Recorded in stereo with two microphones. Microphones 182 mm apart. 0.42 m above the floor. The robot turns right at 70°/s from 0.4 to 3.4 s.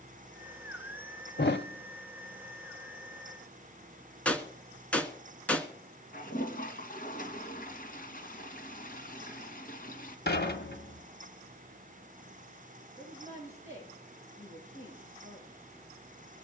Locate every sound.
1.4 s a thud: 70° left (ahead or behind), 0.7 m; by 1.6 s 75° left (ahead or behind), 0.7 m
4.2 s a gunshot: 10° left (ahead or behind), 1.4 m
6.1 s a toilet flushing: 50° left (ahead or behind), 1.7 m
10.3 s dishes clattering: 70° left (ahead or behind), 1.6 m
13.0 s a woman speaking: 40° left (ahead or behind), 8.5 m